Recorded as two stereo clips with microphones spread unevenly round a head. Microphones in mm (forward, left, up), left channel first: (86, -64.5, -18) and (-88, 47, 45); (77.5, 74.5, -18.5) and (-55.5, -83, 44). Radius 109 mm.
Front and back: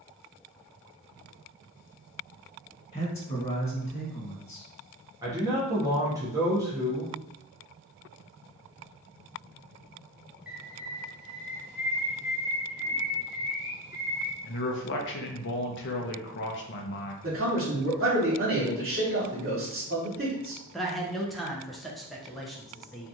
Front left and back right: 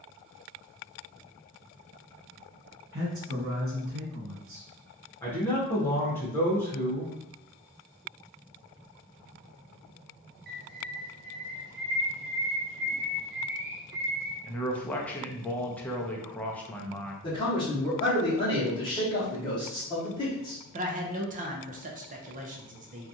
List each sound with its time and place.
2.9 s a man speaking: 90° right, 1.6 m
5.2 s a man speaking: 55° left, 0.8 m
10.5 s a bird: 105° right, 0.7 m
14.4 s a man speaking: 25° right, 0.6 m
17.2 s a man speaking: 95° left, 1.0 m
20.7 s a man speaking: 85° right, 0.5 m